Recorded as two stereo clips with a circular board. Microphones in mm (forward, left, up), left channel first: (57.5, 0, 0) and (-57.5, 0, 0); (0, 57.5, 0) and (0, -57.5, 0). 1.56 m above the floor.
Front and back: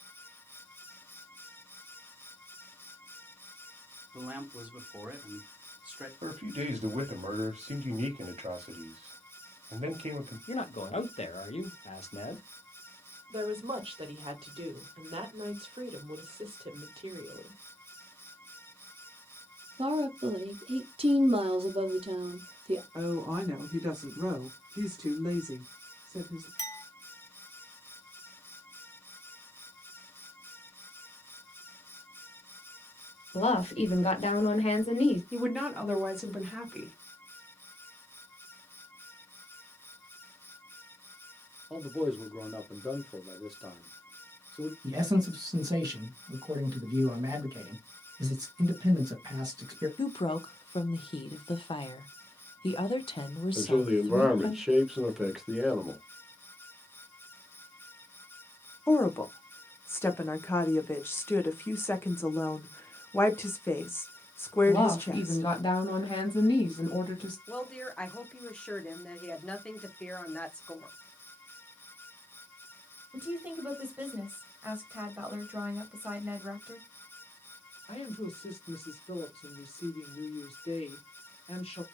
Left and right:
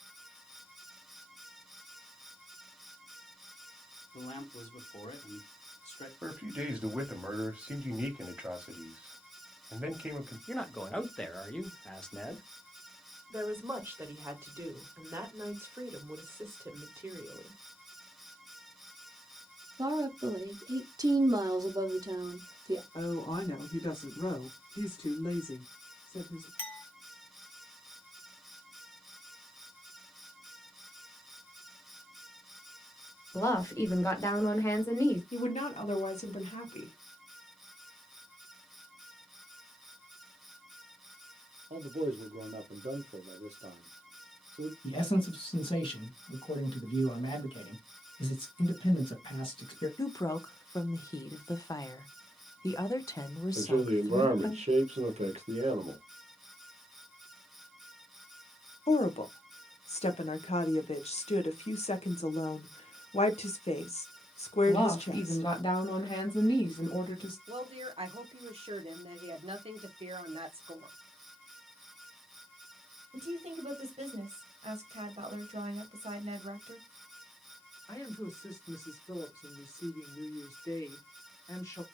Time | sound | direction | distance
4.1 | a man speaking | 100° left | 1.2 m
6.2 | a man speaking | 170° right | 0.9 m
10.5 | a man speaking | 5° left | 0.6 m
13.3 | a woman speaking | 160° right | 1.0 m
19.8 | a woman speaking | 150° right | 0.7 m
22.9 | a woman speaking | 130° left | 0.9 m
26.6 | a clink | 35° left | 0.6 m
33.3 | a woman speaking | 25° left | 1.1 m
35.3 | a woman speaking | 95° left | 1.2 m
41.7 | a man speaking | 90° right | 0.6 m
44.8 | a man speaking | 125° left | 1.3 m
50.0 | a woman speaking | 35° left | 0.5 m
53.5 | a man speaking | 95° right | 0.7 m
58.9 | a woman speaking | 70° left | 0.7 m
64.7 | a woman speaking | 50° left | 1.8 m
67.5 | a woman speaking | 80° right | 0.7 m
73.1 | a woman speaking | 105° right | 0.8 m
77.9 | a woman speaking | 30° left | 1.1 m